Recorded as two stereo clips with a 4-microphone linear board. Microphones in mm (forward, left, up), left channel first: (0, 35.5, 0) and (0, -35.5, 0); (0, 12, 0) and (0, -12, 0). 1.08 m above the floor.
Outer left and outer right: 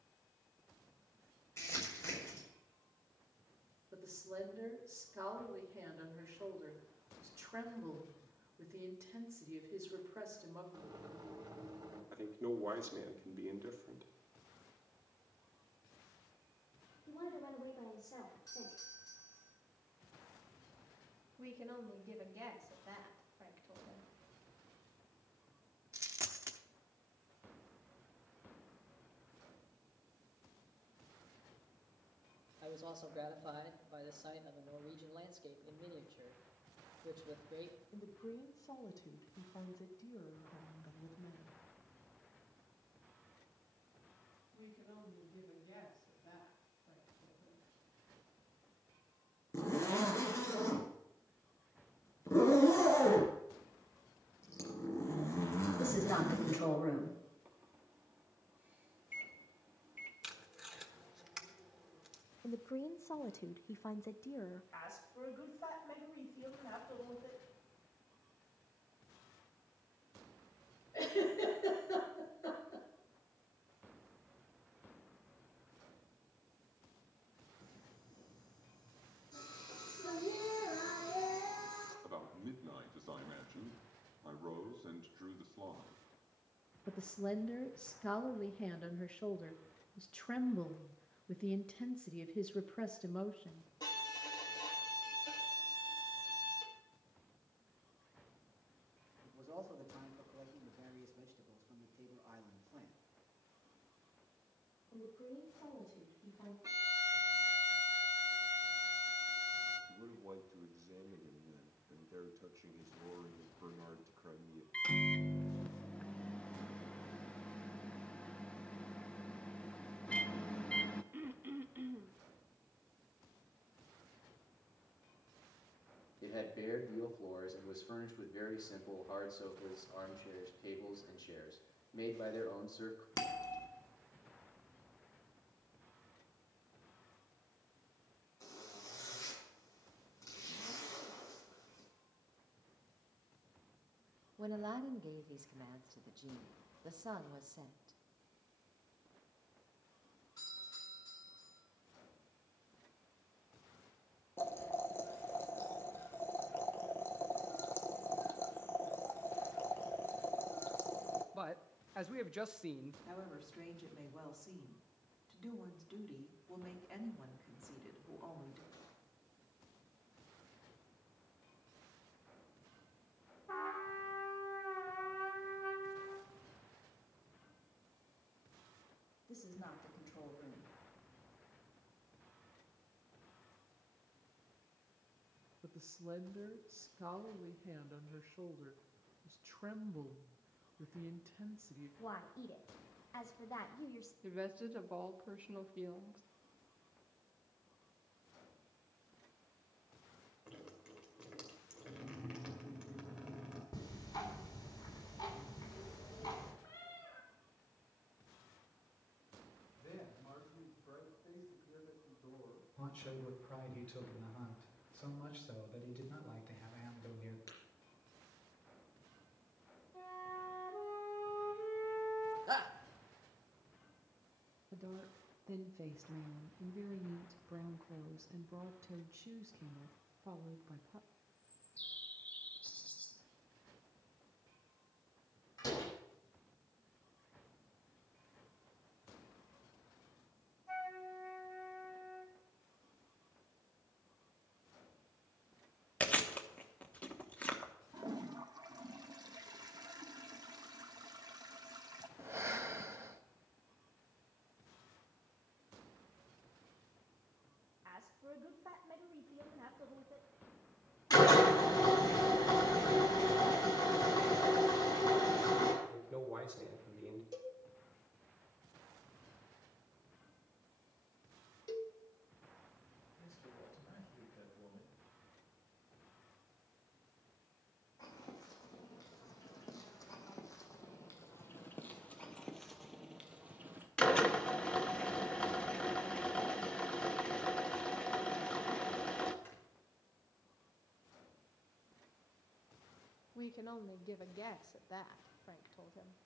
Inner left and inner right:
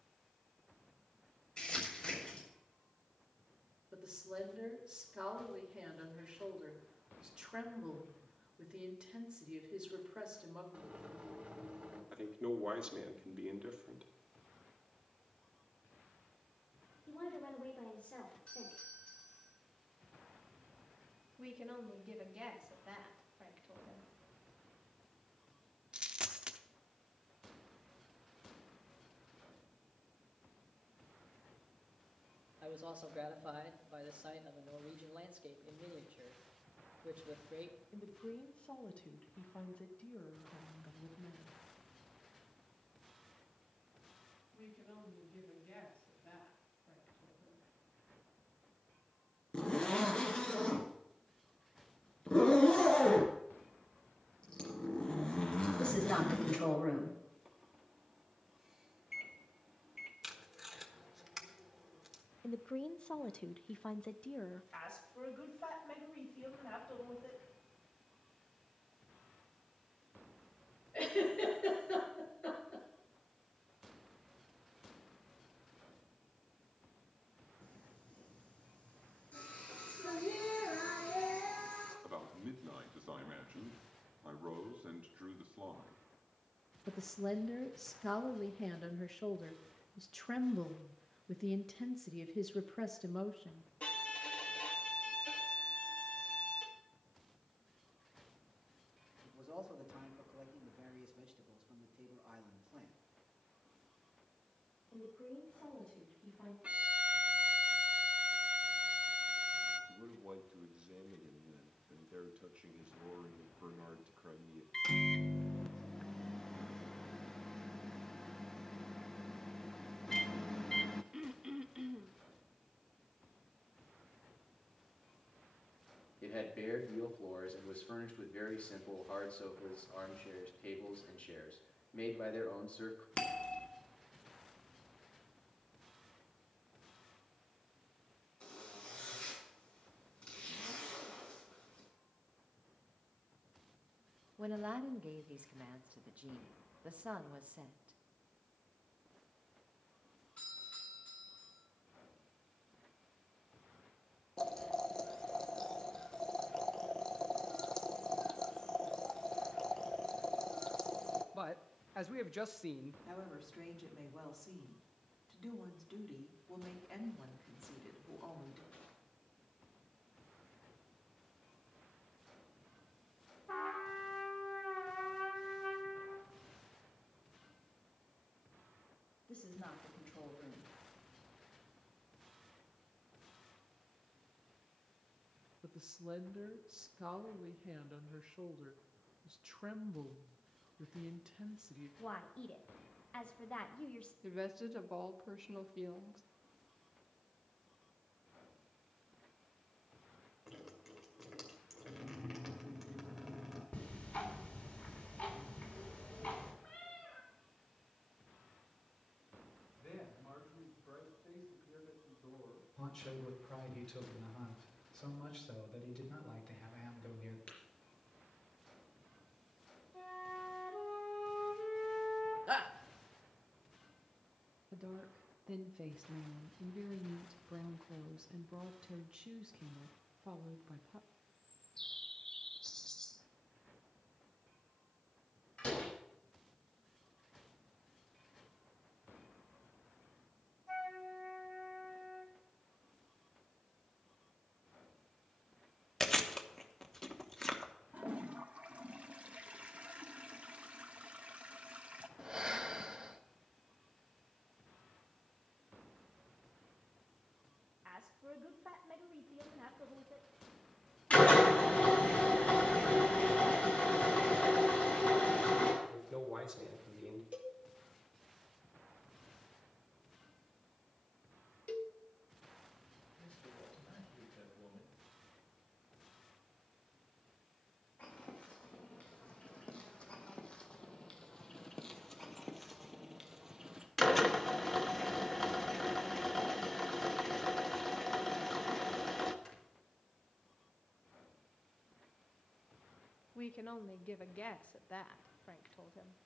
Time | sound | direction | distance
1.6 | crumpling | 45° left (ahead or behind) | 5 m
3.9 | a woman speaking | 40° right (ahead or behind) | 3.5 m
10.7 | boiling | 75° right (ahead or behind) | 2.5 m
12.1 | a man speaking | 50° right (ahead or behind) | 1.9 m
17.1 | a woman speaking | 85° left | 3 m
18.5 | a doorbell | 55° left (ahead or behind) | 5.5 m
21.4 | a woman speaking | 40° right (ahead or behind) | 2.5 m
25.9 | a dropped coin | 45° right (ahead or behind) | 0.7 m
32.6 | a man speaking | 80° right | 1.4 m
37.9 | a woman speaking | 60° left (ahead or behind) | 1.2 m
44.5 | a woman speaking | 85° left | 7 m
49.5 | a zipper | 40° left (ahead or behind) | 2.5 m
55.8 | a woman speaking | 40° left (ahead or behind) | 6 m
57.5 | a microwave | 20° right (ahead or behind) | 1.5 m
60.2 | tape being pulled | 10° right (ahead or behind) | 1.3 m
62.4 | a woman speaking | 45° left (ahead or behind) | 0.5 m
64.7 | a woman speaking | 45° left (ahead or behind) | 6.5 m
70.9 | a giggle | 50° left (ahead or behind) | 8 m
77.6 | singing | 80° left | 4.5 m
82.0 | a man speaking | 85° right | 1.6 m
86.9 | a woman speaking | 10° left (ahead or behind) | 0.7 m
93.8 | a violin | 70° left (ahead or behind) | 1.9 m
99.2 | a man speaking | 40° right (ahead or behind) | 1.9 m
104.9 | a woman speaking | 60° left (ahead or behind) | 5.5 m
106.6 | a violin | 55° right (ahead or behind) | 1.3 m
109.9 | a man speaking | 50° right (ahead or behind) | 1.3 m
114.7 | a microwave | 20° left (ahead or behind) | 0.6 m
121.1 | throat clearing | 30° right (ahead or behind) | 0.6 m
126.2 | a man speaking | 80° left | 2.5 m
133.2 | a bell | 65° left (ahead or behind) | 1.5 m
138.4 | a zipper | 50° left (ahead or behind) | 4.5 m
144.4 | a woman speaking | 80° right | 0.9 m
150.4 | a doorbell | 65° left (ahead or behind) | 7 m
154.4 | boiling | 30° left (ahead or behind) | 0.7 m
161.3 | a man speaking | 10° right (ahead or behind) | 0.6 m
163.1 | a woman speaking | 5° left (ahead or behind) | 2.5 m
168.7 | crushing | 60° left (ahead or behind) | 8 m
173.5 | a trumpet | 35° left (ahead or behind) | 3 m
179.3 | a woman speaking | 60° left (ahead or behind) | 1.9 m
185.6 | a woman speaking | 35° right (ahead or behind) | 0.6 m
192.0 | a woman speaking | 55° left (ahead or behind) | 1.0 m
194.2 | a woman speaking | 15° right (ahead or behind) | 0.9 m
200.5 | dripping | 10° right (ahead or behind) | 2.5 m
203.7 | ticking | 75° left (ahead or behind) | 3.5 m
206.6 | a cat meowing | 50° left (ahead or behind) | 4 m
209.7 | a man speaking | 55° left (ahead or behind) | 5.5 m
212.8 | a man speaking | 20° left (ahead or behind) | 4.5 m
217.5 | tapping | 55° left (ahead or behind) | 3.5 m
219.9 | a flute | 30° left (ahead or behind) | 4.5 m
222.5 | a shout | 65° right (ahead or behind) | 0.9 m
224.7 | a woman speaking | 40° right (ahead or behind) | 0.8 m
231.3 | a bird | 25° left (ahead or behind) | 0.5 m
235.6 | a door slam | 60° left (ahead or behind) | 5.5 m
240.7 | a flute | 5° left (ahead or behind) | 1.9 m
246.0 | chewing | 20° left (ahead or behind) | 1.2 m
247.9 | a toilet flushing | 70° right (ahead or behind) | 0.7 m
252.2 | breathing | 35° right (ahead or behind) | 0.8 m
257.9 | a woman speaking | 45° right (ahead or behind) | 1.0 m
261.1 | a drill | 65° left (ahead or behind) | 6.5 m
265.8 | a man speaking | 20° right (ahead or behind) | 3.5 m
267.3 | a cowbell | 65° right (ahead or behind) | 1.7 m
271.7 | a cowbell | 70° left (ahead or behind) | 1.0 m
273.2 | a man speaking | 45° left (ahead or behind) | 5 m
278.0 | footsteps | 65° left (ahead or behind) | 3 m
284.0 | a drill | 10° left (ahead or behind) | 0.9 m
289.4 | snoring | 35° left (ahead or behind) | 3 m
293.4 | a woman speaking | 70° left (ahead or behind) | 0.7 m